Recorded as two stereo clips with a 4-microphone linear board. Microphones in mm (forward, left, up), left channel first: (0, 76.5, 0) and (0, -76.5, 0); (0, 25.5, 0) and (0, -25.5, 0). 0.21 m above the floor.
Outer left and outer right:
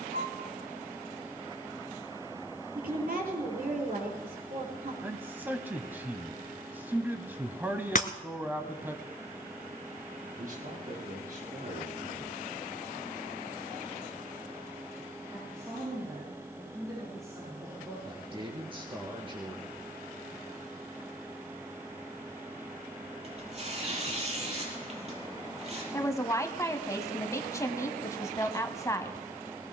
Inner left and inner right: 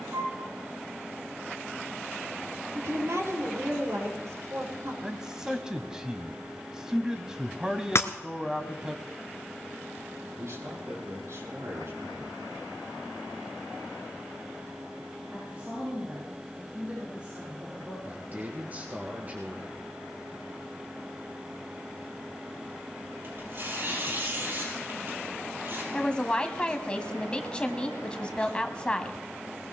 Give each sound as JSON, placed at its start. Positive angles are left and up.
{"t": 0.1, "sound": "a flute", "side_deg": -70, "distance_m": 8.0}
{"t": 2.8, "sound": "a woman speaking", "side_deg": -70, "distance_m": 6.0}
{"t": 5.0, "sound": "a man speaking", "side_deg": -10, "distance_m": 1.2}
{"t": 8.0, "sound": "breaking glass", "side_deg": 60, "distance_m": 1.2}
{"t": 10.4, "sound": "a man speaking", "side_deg": -60, "distance_m": 6.5}
{"t": 15.3, "sound": "a woman speaking", "side_deg": -25, "distance_m": 7.0}
{"t": 18.1, "sound": "a man speaking", "side_deg": -35, "distance_m": 3.0}
{"t": 23.2, "sound": "tearing paper", "side_deg": -45, "distance_m": 5.5}
{"t": 25.9, "sound": "a woman speaking", "side_deg": 20, "distance_m": 1.3}